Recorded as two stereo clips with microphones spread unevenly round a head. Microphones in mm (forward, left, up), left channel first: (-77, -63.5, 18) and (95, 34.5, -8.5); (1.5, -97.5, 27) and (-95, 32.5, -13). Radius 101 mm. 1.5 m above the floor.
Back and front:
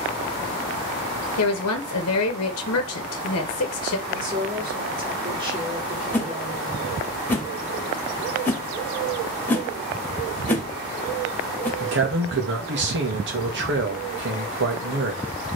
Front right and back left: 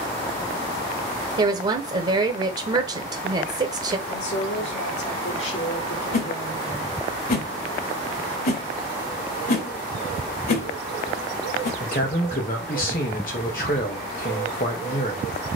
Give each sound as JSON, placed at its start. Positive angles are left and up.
{"t": 1.4, "sound": "a woman speaking", "azimuth_deg": 180, "distance_m": 1.1}
{"t": 4.1, "sound": "a woman speaking", "azimuth_deg": -40, "distance_m": 4.5}
{"t": 6.1, "sound": "a whoosh", "azimuth_deg": -70, "distance_m": 2.5}
{"t": 11.8, "sound": "a man speaking", "azimuth_deg": -5, "distance_m": 1.9}